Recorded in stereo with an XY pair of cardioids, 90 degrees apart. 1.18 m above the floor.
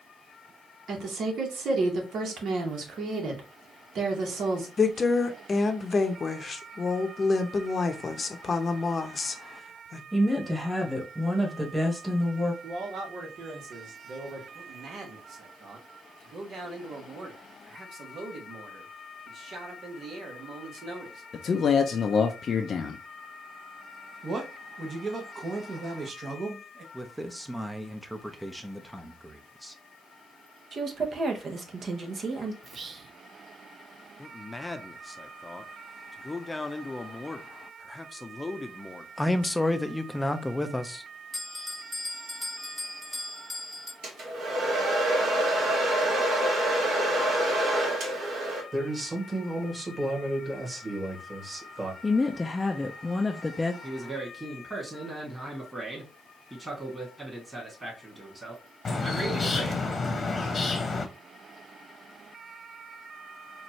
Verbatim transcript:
At the sacred city, the first man was created. There the souls, victor and vanquished, rolled limp and lifeless upon the moss. He meant to have it, one of the best in the world. To all outward appearances, they were like madness, I thought. To go down into a mortar, perhaps a loaded mortar, and shot up into the air at a moment's notice. The two lads in the loft peered down. What? Would you give up Corinth without a struggle? With this, my interpretation, the time agrees. She was prepared for this contingency, and... What madness, I thought. To go down into a mortar. Perhaps a loaded mortar. I am sorry that you cannot go with us. There is something almost sublime in audacity like this, thought. He meant to have it, one of the best. He was a very keen person, and I'm afraid, he chuckled with evident satisfaction to himself. I'm really afraid.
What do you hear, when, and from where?
0.9 s a woman speaking: 70° right, 1.6 m
4.8 s a woman speaking: 40° left, 0.8 m
10.1 s a woman speaking: 10° right, 1.7 m
12.6 s a man speaking: 70° right, 1.5 m
14.6 s a man speaking: 65° right, 1.6 m
21.3 s a man speaking: 50° left, 0.6 m
24.2 s a man speaking: 45° right, 1.1 m
26.9 s a man speaking: 5° right, 0.7 m
30.7 s a woman speaking: 50° right, 1.2 m
32.6 s whispering: 50° right, 0.7 m
34.2 s a man speaking: 20° left, 0.8 m
39.2 s a man speaking: 10° left, 0.6 m
41.3 s a bell: straight ahead, 1.0 m
44.0 s a hair dryer: 60° right, 2 m
48.7 s a man speaking: 25° right, 2 m
52.0 s a woman speaking: 20° left, 0.6 m
53.8 s a man speaking: 20° right, 2 m
58.9 s a bird: 40° left, 1.0 m